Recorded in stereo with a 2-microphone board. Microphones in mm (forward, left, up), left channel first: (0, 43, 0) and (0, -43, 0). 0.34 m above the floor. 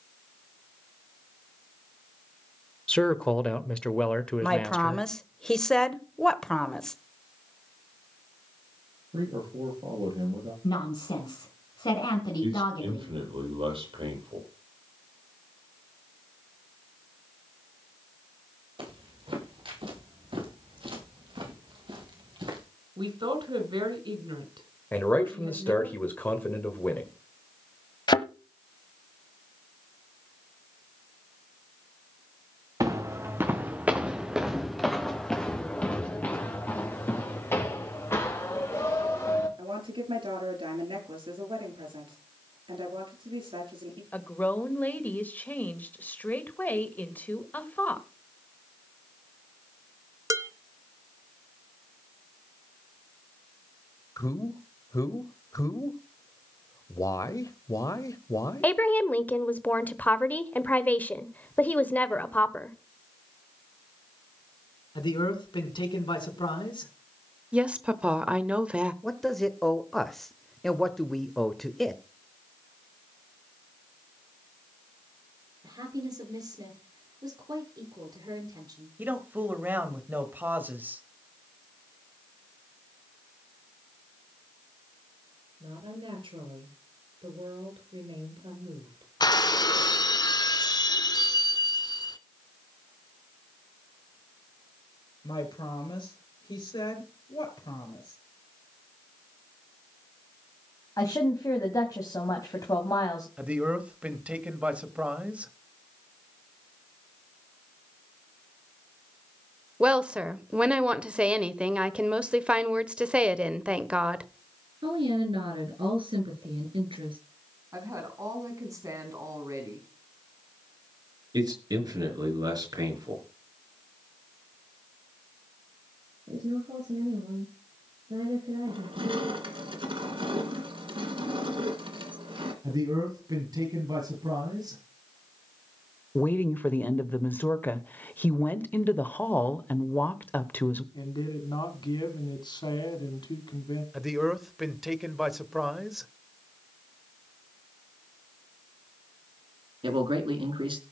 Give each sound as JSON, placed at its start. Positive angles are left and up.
{"t": 2.9, "sound": "a man speaking", "side_deg": 10, "distance_m": 0.9}
{"t": 4.4, "sound": "a woman speaking", "side_deg": 5, "distance_m": 0.9}
{"t": 9.1, "sound": "a man speaking", "side_deg": -60, "distance_m": 7.5}
{"t": 10.6, "sound": "a woman speaking", "side_deg": 60, "distance_m": 3.0}
{"t": 12.4, "sound": "a man speaking", "side_deg": -85, "distance_m": 9.0}
{"t": 18.8, "sound": "footsteps", "side_deg": -85, "distance_m": 6.0}
{"t": 23.0, "sound": "a woman speaking", "side_deg": -65, "distance_m": 3.0}
{"t": 24.9, "sound": "a man speaking", "side_deg": 20, "distance_m": 1.6}
{"t": 28.1, "sound": "a thud", "side_deg": 55, "distance_m": 0.9}
{"t": 32.8, "sound": "footsteps", "side_deg": -40, "distance_m": 1.6}
{"t": 39.6, "sound": "a woman speaking", "side_deg": -75, "distance_m": 8.0}
{"t": 44.1, "sound": "a woman speaking", "side_deg": 20, "distance_m": 1.6}
{"t": 50.3, "sound": "dishes clattering", "side_deg": -35, "distance_m": 1.0}
{"t": 54.2, "sound": "a man speaking", "side_deg": 40, "distance_m": 1.1}
{"t": 58.6, "sound": "a woman speaking", "side_deg": 20, "distance_m": 1.0}
{"t": 65.0, "sound": "a man speaking", "side_deg": 65, "distance_m": 4.0}
{"t": 67.5, "sound": "a woman speaking", "side_deg": -15, "distance_m": 0.9}
{"t": 69.0, "sound": "a man speaking", "side_deg": 5, "distance_m": 0.8}
{"t": 75.6, "sound": "a woman speaking", "side_deg": -50, "distance_m": 6.5}
{"t": 79.0, "sound": "a man speaking", "side_deg": -20, "distance_m": 2.0}
{"t": 85.6, "sound": "a woman speaking", "side_deg": -80, "distance_m": 5.5}
{"t": 89.2, "sound": "breaking glass", "side_deg": 50, "distance_m": 1.0}
{"t": 95.2, "sound": "a woman speaking", "side_deg": 60, "distance_m": 5.0}
{"t": 101.0, "sound": "a woman speaking", "side_deg": 45, "distance_m": 1.8}
{"t": 103.4, "sound": "a man speaking", "side_deg": -15, "distance_m": 1.3}
{"t": 109.8, "sound": "a woman speaking", "side_deg": -10, "distance_m": 0.9}
{"t": 114.8, "sound": "a woman speaking", "side_deg": -75, "distance_m": 6.0}
{"t": 117.7, "sound": "a woman speaking", "side_deg": -40, "distance_m": 3.5}
{"t": 121.3, "sound": "a man speaking", "side_deg": -50, "distance_m": 5.0}
{"t": 126.3, "sound": "a woman speaking", "side_deg": -65, "distance_m": 7.5}
{"t": 128.7, "sound": "crushing", "side_deg": -80, "distance_m": 2.5}
{"t": 132.6, "sound": "a man speaking", "side_deg": -50, "distance_m": 7.0}
{"t": 136.2, "sound": "a woman speaking", "side_deg": 20, "distance_m": 1.0}
{"t": 140.9, "sound": "a man speaking", "side_deg": 60, "distance_m": 2.5}
{"t": 143.9, "sound": "a man speaking", "side_deg": 0, "distance_m": 0.9}
{"t": 149.8, "sound": "a man speaking", "side_deg": -75, "distance_m": 3.5}